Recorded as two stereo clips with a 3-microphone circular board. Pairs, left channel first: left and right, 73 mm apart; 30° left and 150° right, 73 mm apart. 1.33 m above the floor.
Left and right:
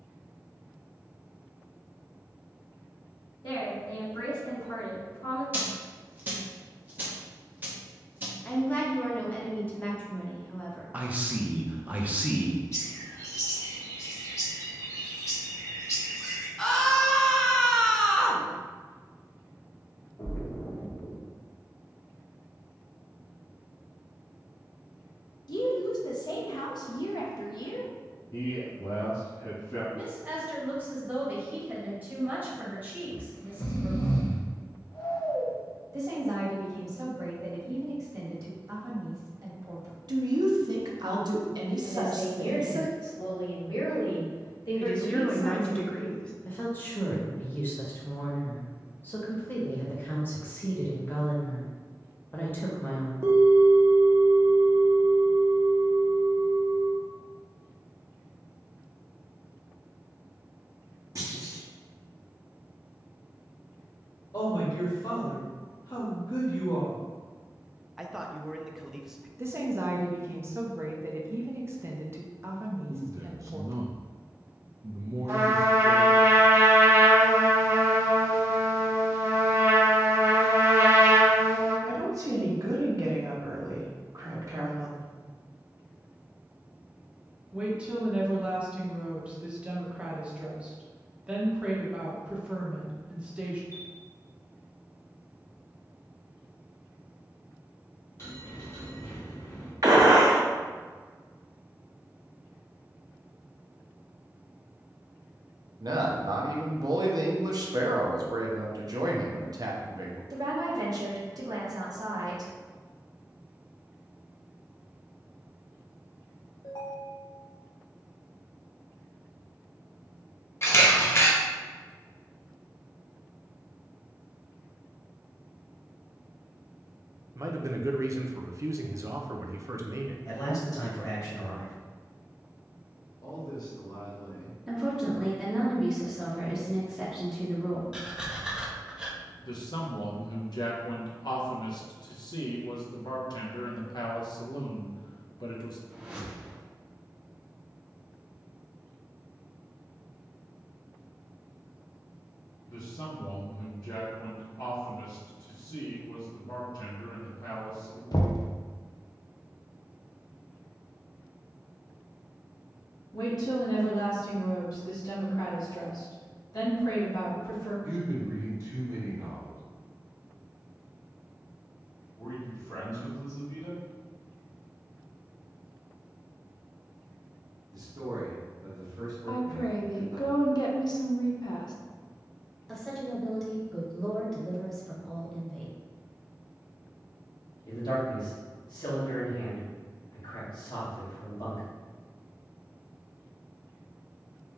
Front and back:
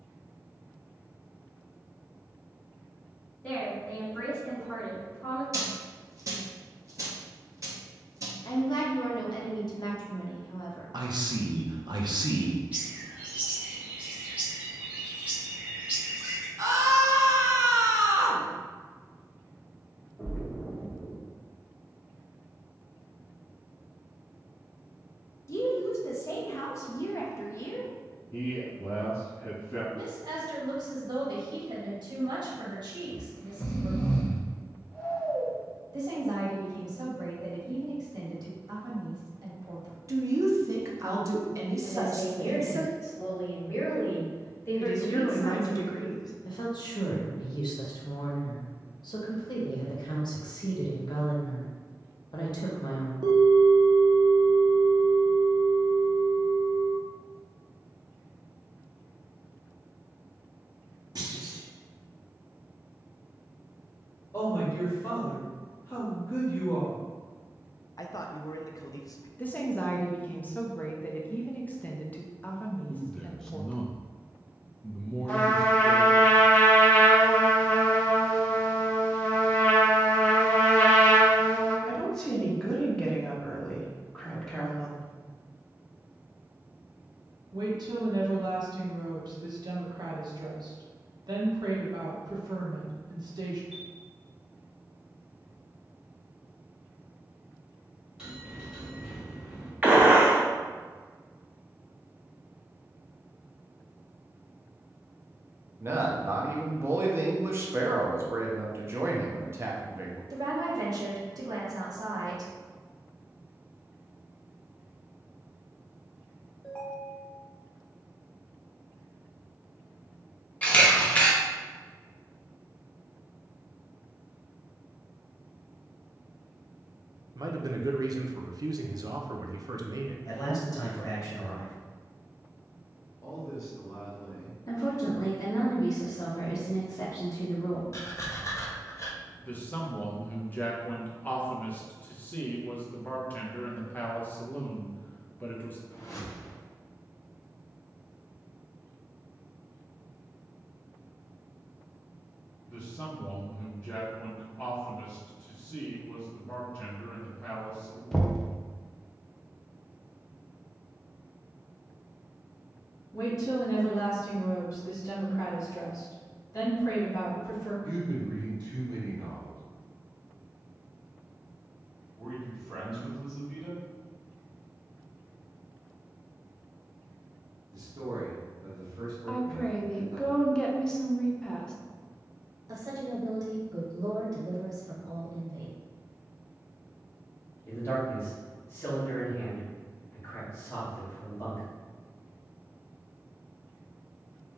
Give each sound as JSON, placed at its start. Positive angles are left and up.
{"t": 3.4, "sound": "a woman speaking", "azimuth_deg": 105, "distance_m": 1.6}
{"t": 5.5, "sound": "a dropped coin", "azimuth_deg": -140, "distance_m": 0.8}
{"t": 8.4, "sound": "a woman speaking", "azimuth_deg": 20, "distance_m": 0.8}
{"t": 10.9, "sound": "a man speaking", "azimuth_deg": -160, "distance_m": 0.7}
{"t": 12.7, "sound": "a bird", "azimuth_deg": 140, "distance_m": 1.1}
{"t": 16.6, "sound": "a scream", "azimuth_deg": 170, "distance_m": 0.8}
{"t": 20.2, "sound": "a splash", "azimuth_deg": 125, "distance_m": 1.1}
{"t": 25.5, "sound": "a woman speaking", "azimuth_deg": 75, "distance_m": 0.8}
{"t": 28.3, "sound": "a man speaking", "azimuth_deg": 70, "distance_m": 1.2}
{"t": 29.9, "sound": "a woman speaking", "azimuth_deg": -155, "distance_m": 1.3}
{"t": 33.1, "sound": "snoring", "azimuth_deg": 100, "distance_m": 1.2}
{"t": 35.9, "sound": "a woman speaking", "azimuth_deg": -130, "distance_m": 1.6}
{"t": 40.1, "sound": "a woman speaking", "azimuth_deg": -105, "distance_m": 0.7}
{"t": 41.8, "sound": "a woman speaking", "azimuth_deg": 80, "distance_m": 1.5}
{"t": 44.8, "sound": "a woman speaking", "azimuth_deg": 20, "distance_m": 0.7}
{"t": 46.5, "sound": "a woman speaking", "azimuth_deg": 30, "distance_m": 1.0}
{"t": 53.2, "sound": "a bell", "azimuth_deg": -145, "distance_m": 0.6}
{"t": 61.1, "sound": "a clunk", "azimuth_deg": -130, "distance_m": 1.1}
{"t": 64.3, "sound": "a man speaking", "azimuth_deg": 75, "distance_m": 1.7}
{"t": 68.0, "sound": "a man speaking", "azimuth_deg": -5, "distance_m": 0.5}
{"t": 69.4, "sound": "a woman speaking", "azimuth_deg": -35, "distance_m": 0.6}
{"t": 72.9, "sound": "a man speaking", "azimuth_deg": -50, "distance_m": 0.6}
{"t": 75.3, "sound": "a trumpet", "azimuth_deg": -40, "distance_m": 0.9}
{"t": 81.9, "sound": "a woman speaking", "azimuth_deg": -55, "distance_m": 0.9}
{"t": 87.5, "sound": "a woman speaking", "azimuth_deg": -165, "distance_m": 1.0}
{"t": 93.7, "sound": "a chime", "azimuth_deg": 135, "distance_m": 1.9}
{"t": 98.2, "sound": "a bell", "azimuth_deg": 130, "distance_m": 2.0}
{"t": 99.8, "sound": "a gunshot", "azimuth_deg": -90, "distance_m": 0.9}
{"t": 105.8, "sound": "a man speaking", "azimuth_deg": -100, "distance_m": 0.7}
{"t": 110.3, "sound": "a woman speaking", "azimuth_deg": -120, "distance_m": 1.0}
{"t": 116.6, "sound": "a ringtone", "azimuth_deg": 105, "distance_m": 0.8}
{"t": 120.6, "sound": "a camera shutter", "azimuth_deg": 85, "distance_m": 0.7}
{"t": 127.3, "sound": "a man speaking", "azimuth_deg": -130, "distance_m": 0.5}
{"t": 130.2, "sound": "a man speaking", "azimuth_deg": 60, "distance_m": 1.5}
{"t": 133.2, "sound": "a man speaking", "azimuth_deg": 75, "distance_m": 1.8}
{"t": 134.7, "sound": "a woman speaking", "azimuth_deg": -10, "distance_m": 0.8}
{"t": 137.9, "sound": "breathing", "azimuth_deg": -10, "distance_m": 0.6}
{"t": 139.4, "sound": "a man speaking", "azimuth_deg": 95, "distance_m": 0.8}
{"t": 145.9, "sound": "a whoosh", "azimuth_deg": -15, "distance_m": 0.8}
{"t": 152.7, "sound": "a man speaking", "azimuth_deg": 95, "distance_m": 0.9}
{"t": 158.1, "sound": "knocking", "azimuth_deg": 115, "distance_m": 0.5}
{"t": 163.1, "sound": "a woman speaking", "azimuth_deg": 70, "distance_m": 1.8}
{"t": 167.8, "sound": "a man speaking", "azimuth_deg": -135, "distance_m": 1.4}
{"t": 172.2, "sound": "a man speaking", "azimuth_deg": 135, "distance_m": 1.7}
{"t": 177.7, "sound": "a man speaking", "azimuth_deg": -125, "distance_m": 1.1}
{"t": 179.3, "sound": "a woman speaking", "azimuth_deg": 110, "distance_m": 0.7}
{"t": 182.7, "sound": "a woman speaking", "azimuth_deg": 180, "distance_m": 1.3}
{"t": 187.7, "sound": "a man speaking", "azimuth_deg": 85, "distance_m": 1.7}